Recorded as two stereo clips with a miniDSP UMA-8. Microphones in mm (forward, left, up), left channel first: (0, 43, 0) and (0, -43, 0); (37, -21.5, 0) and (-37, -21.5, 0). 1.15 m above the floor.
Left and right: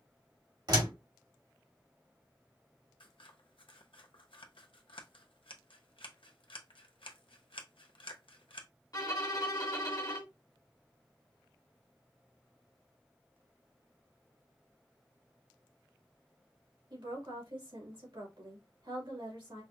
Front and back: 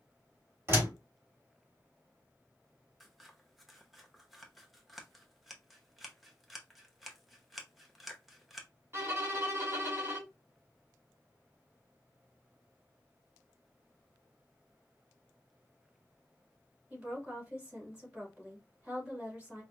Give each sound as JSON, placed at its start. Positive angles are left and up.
{"t": 0.7, "sound": "a door slam", "azimuth_deg": -125, "distance_m": 1.8}
{"t": 3.0, "sound": "scissors", "azimuth_deg": 90, "distance_m": 0.8}
{"t": 8.9, "sound": "a violin", "azimuth_deg": 130, "distance_m": 1.9}
{"t": 16.9, "sound": "a woman speaking", "azimuth_deg": -105, "distance_m": 2.5}